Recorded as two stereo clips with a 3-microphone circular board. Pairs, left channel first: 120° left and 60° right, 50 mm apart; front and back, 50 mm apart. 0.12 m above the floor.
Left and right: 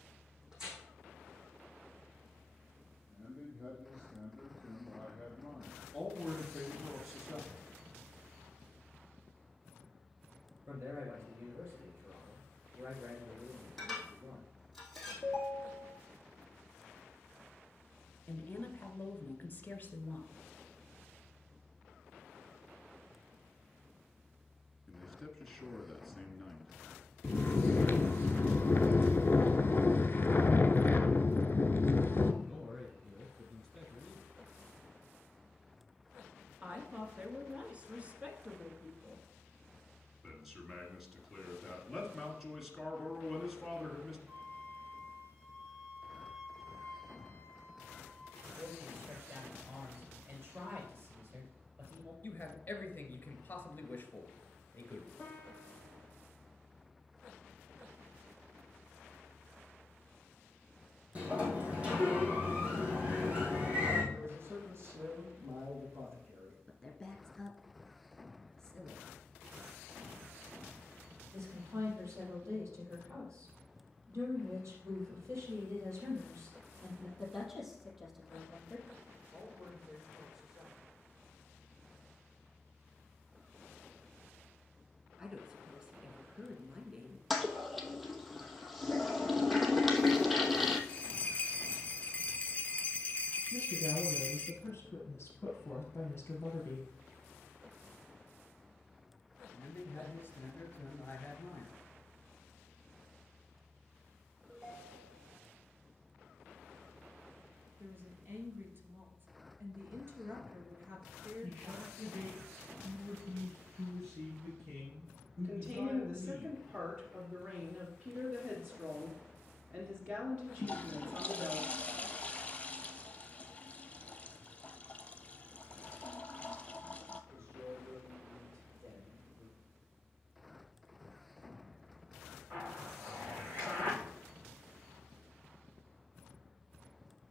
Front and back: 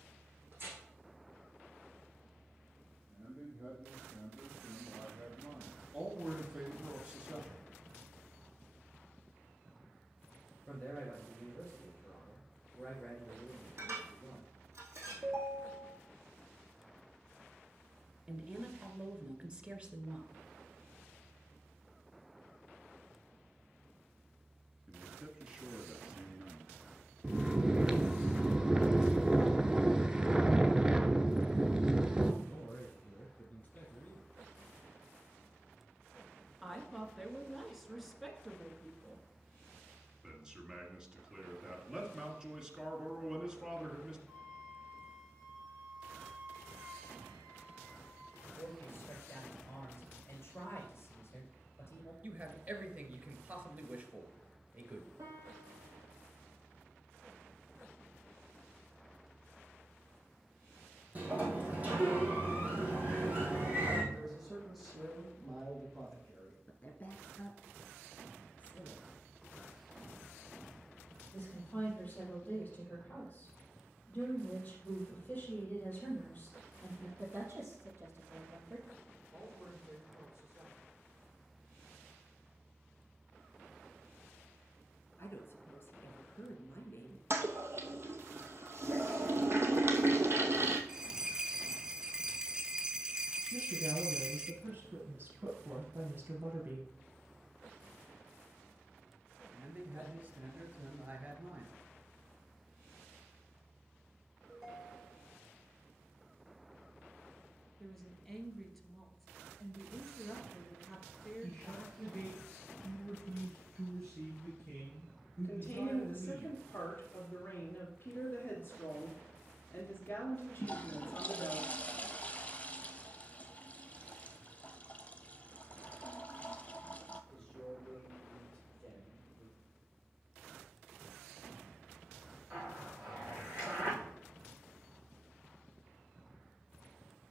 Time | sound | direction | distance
0.5 | tearing paper | 135° right | 4.5 m
3.1 | a man speaking | 135° right | 2.5 m
5.9 | a man speaking | 145° right | 1.9 m
10.7 | a man speaking | 65° right | 2.5 m
13.8 | dishes clattering | 155° right | 3 m
15.2 | a ringtone | 145° left | 2.5 m
18.3 | a woman speaking | 135° left | 1.2 m
24.9 | a man speaking | 155° right | 1.1 m
27.2 | snoring | 115° left | 0.6 m
32.4 | a man speaking | 25° left | 1.6 m
36.6 | a woman speaking | 95° right | 1.3 m
40.2 | a man speaking | 135° right | 1.6 m
44.3 | a flute | 90° right | 5 m
48.5 | a man speaking | 20° right | 2.5 m
52.2 | a man speaking | 145° left | 1.5 m
55.2 | a piano | 170° right | 1.8 m
61.1 | a sliding door | 125° right | 3 m
64.1 | a man speaking | 95° right | 4.5 m
66.7 | a woman speaking | 30° left | 1.4 m
71.3 | a woman speaking | 65° right | 3.5 m
77.2 | a woman speaking | 145° right | 3 m
79.3 | a man speaking | 140° right | 4.5 m
85.2 | a woman speaking | 5° left | 2 m
87.3 | a toilet flushing | 150° right | 1.0 m
90.9 | a bell | 120° left | 0.5 m
93.5 | a woman speaking | 150° left | 2 m
99.5 | a man speaking | 140° left | 1.6 m
104.5 | a ringtone | 120° right | 1.0 m
107.8 | a woman speaking | 85° right | 1.8 m
111.4 | a man speaking | 75° right | 4.5 m
115.4 | a woman speaking | 40° right | 2.0 m
120.6 | a toilet flushing | 55° left | 0.7 m
127.3 | a man speaking | 75° right | 4 m
132.5 | a zipper | 115° right | 4.5 m